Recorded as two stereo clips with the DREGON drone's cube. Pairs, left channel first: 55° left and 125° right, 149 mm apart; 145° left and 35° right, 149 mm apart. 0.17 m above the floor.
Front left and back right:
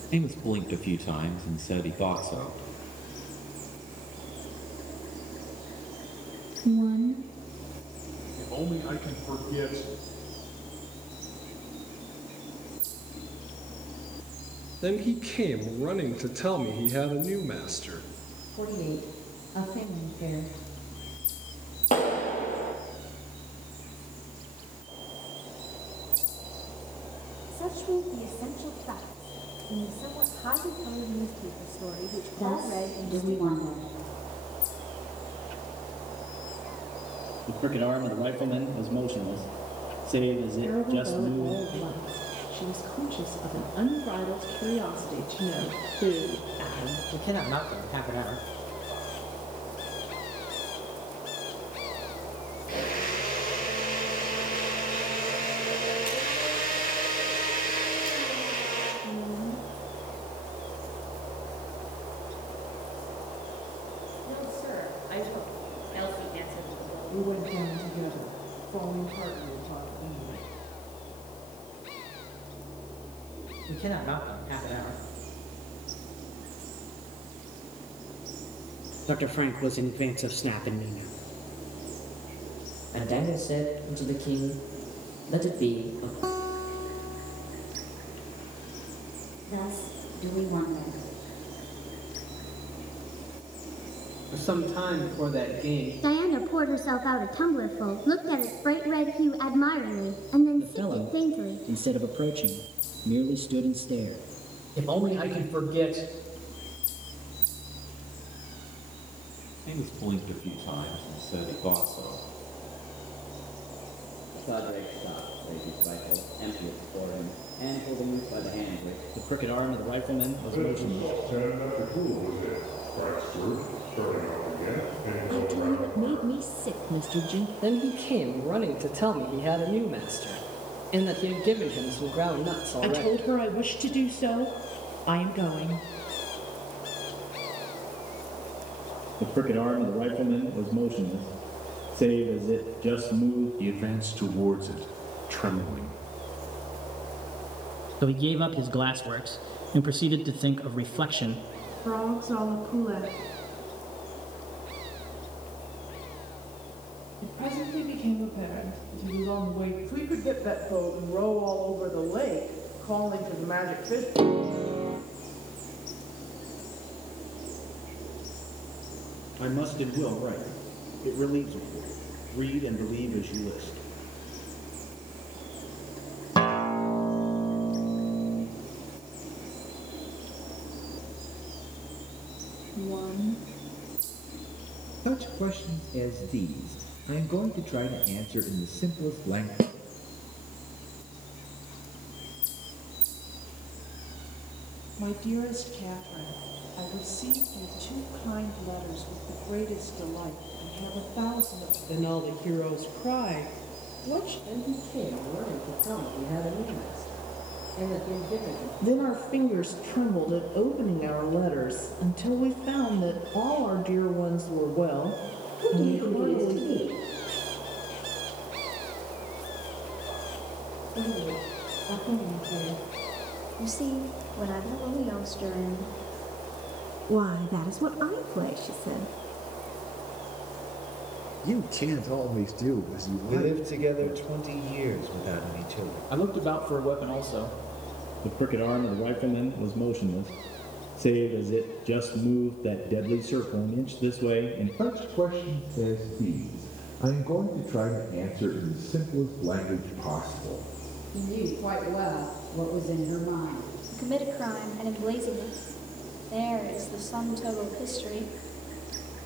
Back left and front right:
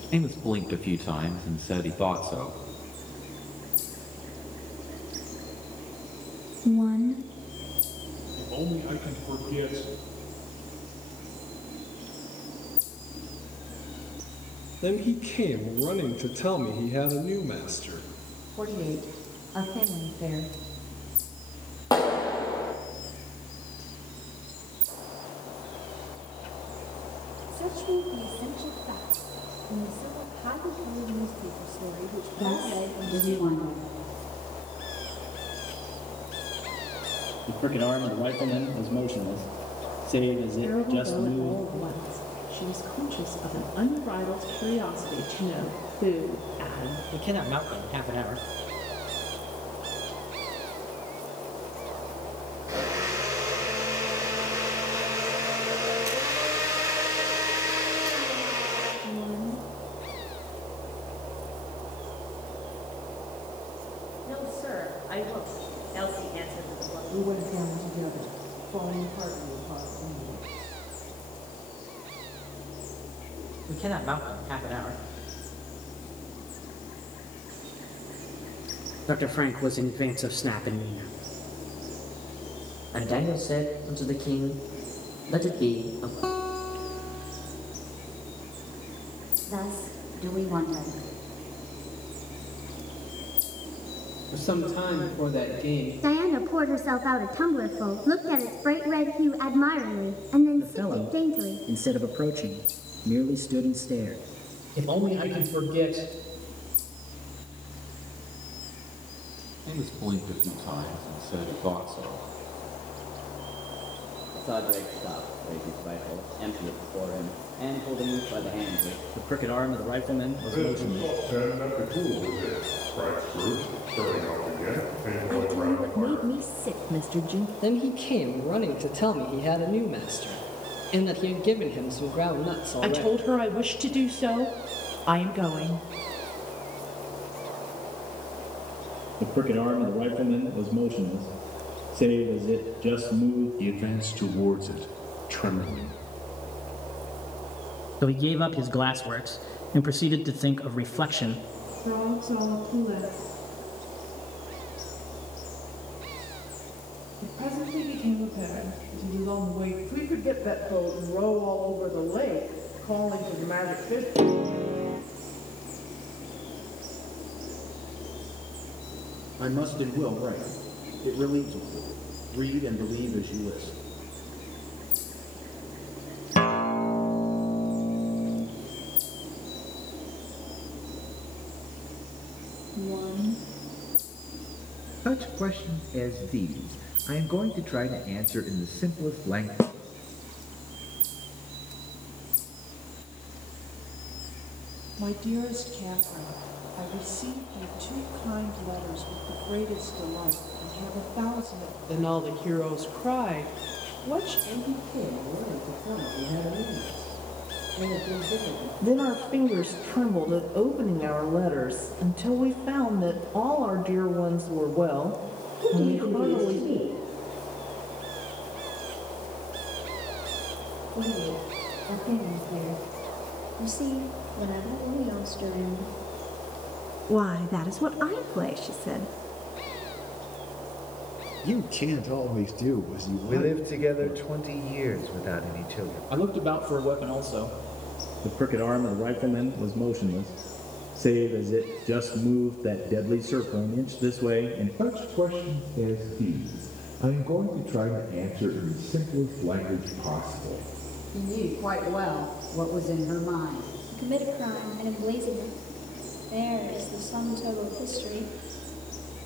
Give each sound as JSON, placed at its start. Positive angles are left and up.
{"t": 0.1, "sound": "a man speaking", "azimuth_deg": 65, "distance_m": 2.5}
{"t": 6.7, "sound": "a woman speaking", "azimuth_deg": -105, "distance_m": 1.5}
{"t": 8.4, "sound": "a man speaking", "azimuth_deg": -10, "distance_m": 6.0}
{"t": 14.8, "sound": "a man speaking", "azimuth_deg": 150, "distance_m": 2.5}
{"t": 18.6, "sound": "a woman speaking", "azimuth_deg": 55, "distance_m": 6.5}
{"t": 21.9, "sound": "a clap", "azimuth_deg": 85, "distance_m": 3.0}
{"t": 27.5, "sound": "a woman speaking", "azimuth_deg": -20, "distance_m": 5.5}
{"t": 32.4, "sound": "a woman speaking", "azimuth_deg": 115, "distance_m": 5.5}
{"t": 37.5, "sound": "a man speaking", "azimuth_deg": 180, "distance_m": 3.0}
{"t": 40.6, "sound": "a woman speaking", "azimuth_deg": 135, "distance_m": 3.0}
{"t": 47.1, "sound": "a man speaking", "azimuth_deg": -5, "distance_m": 3.5}
{"t": 52.7, "sound": "a blender", "azimuth_deg": 35, "distance_m": 7.5}
{"t": 59.0, "sound": "a woman speaking", "azimuth_deg": 60, "distance_m": 10.0}
{"t": 64.3, "sound": "a woman speaking", "azimuth_deg": 75, "distance_m": 9.0}
{"t": 67.1, "sound": "a woman speaking", "azimuth_deg": 20, "distance_m": 8.5}
{"t": 73.7, "sound": "a man speaking", "azimuth_deg": 50, "distance_m": 6.5}
{"t": 79.1, "sound": "a man speaking", "azimuth_deg": 90, "distance_m": 2.5}
{"t": 82.9, "sound": "a man speaking", "azimuth_deg": 90, "distance_m": 6.5}
{"t": 86.2, "sound": "a guitar", "azimuth_deg": -140, "distance_m": 1.5}
{"t": 89.5, "sound": "a woman speaking", "azimuth_deg": 45, "distance_m": 8.5}
{"t": 94.3, "sound": "a man speaking", "azimuth_deg": 160, "distance_m": 5.5}
{"t": 96.0, "sound": "a woman speaking", "azimuth_deg": 20, "distance_m": 1.4}
{"t": 100.6, "sound": "a man speaking", "azimuth_deg": -100, "distance_m": 1.9}
{"t": 104.8, "sound": "a man speaking", "azimuth_deg": -45, "distance_m": 4.5}
{"t": 109.7, "sound": "a man speaking", "azimuth_deg": 25, "distance_m": 4.5}
{"t": 114.3, "sound": "a man speaking", "azimuth_deg": 55, "distance_m": 3.5}
{"t": 119.2, "sound": "a man speaking", "azimuth_deg": 90, "distance_m": 2.5}
{"t": 120.5, "sound": "a man speaking", "azimuth_deg": 75, "distance_m": 8.5}
{"t": 125.3, "sound": "a woman speaking", "azimuth_deg": -100, "distance_m": 1.4}
{"t": 127.6, "sound": "a man speaking", "azimuth_deg": 160, "distance_m": 4.0}
{"t": 132.8, "sound": "a woman speaking", "azimuth_deg": 50, "distance_m": 3.0}
{"t": 139.2, "sound": "a man speaking", "azimuth_deg": -50, "distance_m": 2.5}
{"t": 143.6, "sound": "a man speaking", "azimuth_deg": 160, "distance_m": 4.0}
{"t": 148.0, "sound": "a man speaking", "azimuth_deg": -155, "distance_m": 1.3}
{"t": 151.8, "sound": "a woman speaking", "azimuth_deg": -45, "distance_m": 5.5}
{"t": 157.2, "sound": "a woman speaking", "azimuth_deg": 15, "distance_m": 8.5}
{"t": 159.8, "sound": "a woman speaking", "azimuth_deg": 120, "distance_m": 6.0}
{"t": 164.2, "sound": "a piano", "azimuth_deg": -75, "distance_m": 1.0}
{"t": 169.4, "sound": "a man speaking", "azimuth_deg": 20, "distance_m": 4.0}
{"t": 176.4, "sound": "a guitar", "azimuth_deg": 115, "distance_m": 4.5}
{"t": 182.8, "sound": "a woman speaking", "azimuth_deg": 0, "distance_m": 4.5}
{"t": 185.1, "sound": "a man speaking", "azimuth_deg": 70, "distance_m": 2.0}
{"t": 189.6, "sound": "a snare drum", "azimuth_deg": -140, "distance_m": 0.8}
{"t": 195.0, "sound": "a woman speaking", "azimuth_deg": 15, "distance_m": 4.5}
{"t": 201.9, "sound": "a woman speaking", "azimuth_deg": 55, "distance_m": 3.0}
{"t": 204.5, "sound": "a man speaking", "azimuth_deg": -45, "distance_m": 6.5}
{"t": 208.8, "sound": "a woman speaking", "azimuth_deg": 45, "distance_m": 3.5}
{"t": 215.6, "sound": "a woman speaking", "azimuth_deg": 10, "distance_m": 10.0}
{"t": 220.9, "sound": "a woman speaking", "azimuth_deg": 5, "distance_m": 7.5}
{"t": 223.6, "sound": "a woman speaking", "azimuth_deg": -35, "distance_m": 5.0}
{"t": 227.1, "sound": "a woman speaking", "azimuth_deg": -125, "distance_m": 1.2}
{"t": 231.4, "sound": "a man speaking", "azimuth_deg": 125, "distance_m": 2.0}
{"t": 233.3, "sound": "a man speaking", "azimuth_deg": -140, "distance_m": 2.5}
{"t": 236.1, "sound": "a man speaking", "azimuth_deg": 5, "distance_m": 3.5}
{"t": 238.2, "sound": "a man speaking", "azimuth_deg": 30, "distance_m": 1.8}
{"t": 244.8, "sound": "a man speaking", "azimuth_deg": -5, "distance_m": 3.5}
{"t": 251.1, "sound": "a woman speaking", "azimuth_deg": 80, "distance_m": 6.5}
{"t": 253.9, "sound": "a woman speaking", "azimuth_deg": -35, "distance_m": 5.0}